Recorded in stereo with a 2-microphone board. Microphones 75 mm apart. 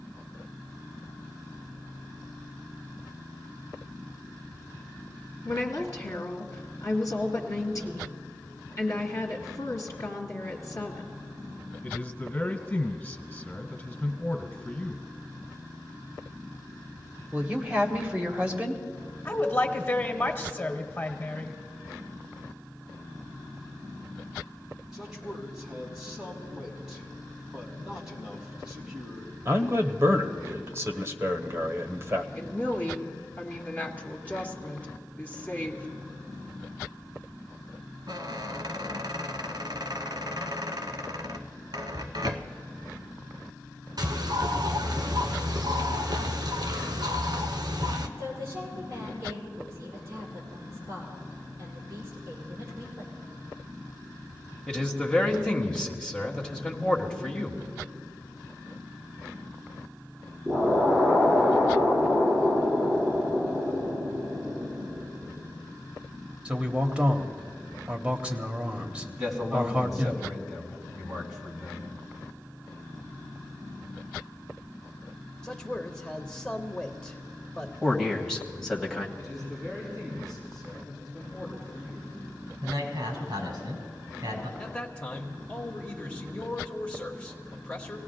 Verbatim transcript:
When I left Harrow, I was all but nineteen, and I had at first gone there at seven. It is the very thing, you see, sir, that has been ordered for you. Will you have me for your husband? I would like it very much, sir, replied Mary. Such words had some weight, but not enough to secure... I'm glad Bernard did, said Miss Berengaria emphatically. And Millie, I mean the natural adjustment, is safe. So the Shaggy Man gave Lucy the tablet from his father, and the beast ate it in a twinkling. It is the very thing, you see, sir, that has been ordered for you. So we walked on, our box in our arms. Death alone can separate them, remarked Ferdinand. Such words had some weight, but... Poor dears, said the kind... It is the very thing, you see, sir, that has been ordered for you. The night passed without incident. At that time, all were either signors or serfs, oppressor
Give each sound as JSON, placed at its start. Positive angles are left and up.
{"t": 5.5, "sound": "a woman speaking", "side_deg": 45, "distance_m": 2.0}
{"t": 11.8, "sound": "a man speaking", "side_deg": 30, "distance_m": 1.4}
{"t": 17.3, "sound": "a woman speaking", "side_deg": -15, "distance_m": 1.3}
{"t": 19.2, "sound": "a woman speaking", "side_deg": 30, "distance_m": 1.2}
{"t": 24.9, "sound": "a man speaking", "side_deg": -10, "distance_m": 2.5}
{"t": 29.4, "sound": "a man speaking", "side_deg": -35, "distance_m": 1.1}
{"t": 32.3, "sound": "a woman speaking", "side_deg": 25, "distance_m": 1.9}
{"t": 38.1, "sound": "a squeak", "side_deg": -80, "distance_m": 0.8}
{"t": 44.0, "sound": "a bird", "side_deg": -65, "distance_m": 1.2}
{"t": 48.2, "sound": "a woman speaking", "side_deg": -35, "distance_m": 7.5}
{"t": 54.7, "sound": "a man speaking", "side_deg": 10, "distance_m": 1.6}
{"t": 60.5, "sound": "an explosion", "side_deg": -25, "distance_m": 5.5}
{"t": 66.5, "sound": "a man speaking", "side_deg": -15, "distance_m": 1.1}
{"t": 69.2, "sound": "a man speaking", "side_deg": 0, "distance_m": 3.5}
{"t": 75.4, "sound": "a man speaking", "side_deg": 10, "distance_m": 0.9}
{"t": 77.8, "sound": "a man speaking", "side_deg": 5, "distance_m": 1.7}
{"t": 79.2, "sound": "a man speaking", "side_deg": 0, "distance_m": 6.0}
{"t": 82.6, "sound": "a man speaking", "side_deg": -55, "distance_m": 6.5}
{"t": 84.6, "sound": "a man speaking", "side_deg": 15, "distance_m": 1.2}